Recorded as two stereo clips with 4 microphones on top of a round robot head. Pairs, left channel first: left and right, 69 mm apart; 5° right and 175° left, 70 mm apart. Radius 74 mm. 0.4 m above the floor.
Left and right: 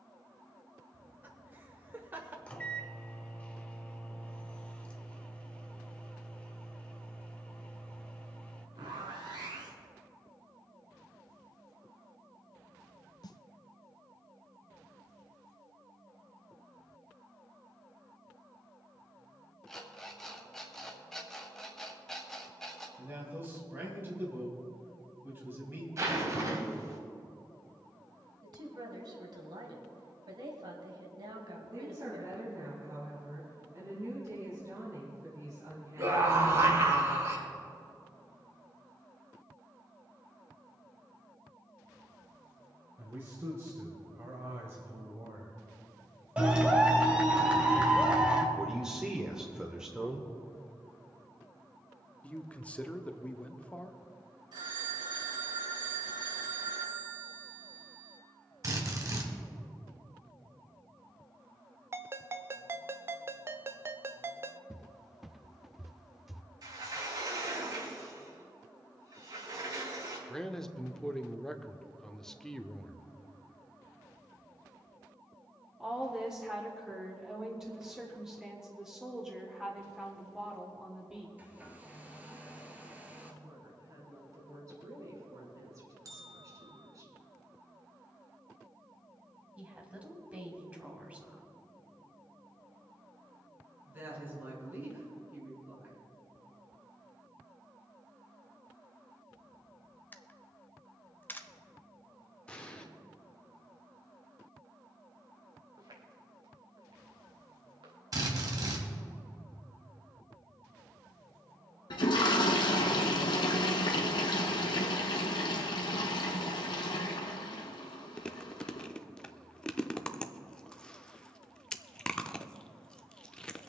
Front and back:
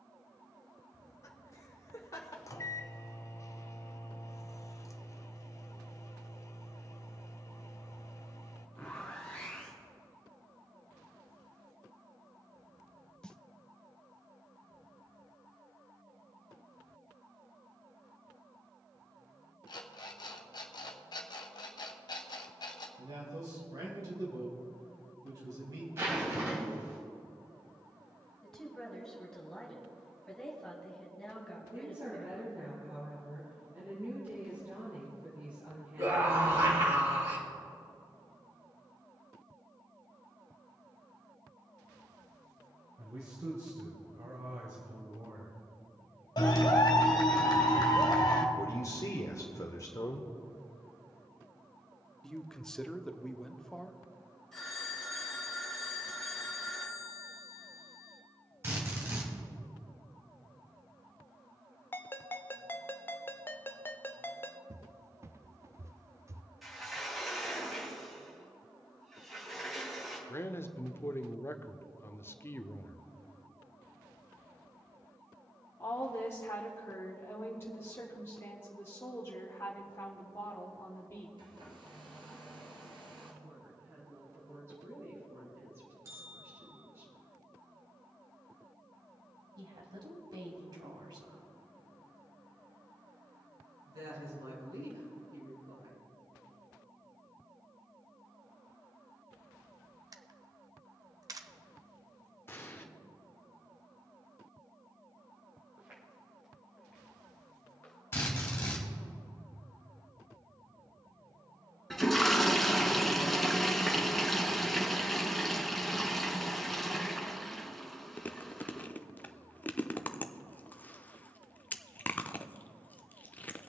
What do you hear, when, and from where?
0.9 s laughter: 35° right, 1.7 m
2.5 s a microwave: 20° left, 0.9 m
8.8 s a zipper: 70° right, 2 m
13.2 s a snare drum: 75° left, 0.6 m
19.7 s an alarm clock: 5° left, 1.4 m
23.0 s a man speaking: 145° right, 3.5 m
26.0 s a zipper: 130° right, 2.5 m
28.4 s a woman speaking: 85° right, 2.5 m
31.7 s a woman speaking: 120° right, 4 m
36.0 s a scream: 135° right, 5 m
43.0 s a man speaking: 140° right, 2 m
46.4 s a clap: 15° right, 1.9 m
48.5 s a man speaking: 15° right, 1.2 m
52.2 s a man speaking: 65° left, 0.9 m
54.5 s a phone ringing: 90° right, 3 m
58.6 s a drill: 125° right, 2.5 m
61.9 s a ringtone: 50° right, 0.7 m
64.7 s a cupboard door: 175° right, 0.6 m
66.6 s a sliding door: 90° right, 4 m
70.3 s a man speaking: 10° left, 0.9 m
75.8 s a woman speaking: 15° right, 1.6 m
81.4 s a hair dryer: 155° right, 1.8 m
83.4 s a woman speaking: 125° right, 4 m
86.0 s a bell: 125° right, 1.9 m
89.6 s a woman speaking: 160° right, 2.5 m
93.9 s a woman speaking: 150° right, 5 m
100.1 s a camera shutter: 150° left, 1.0 m
102.5 s an explosion: 30° left, 1.5 m
105.8 s footsteps: 115° right, 3.5 m; by 108.0 s 75° right, 4 m
108.1 s a drill: 60° right, 2.5 m
111.9 s a toilet flushing: 85° left, 1.6 m
118.2 s chewing: 30° left, 0.7 m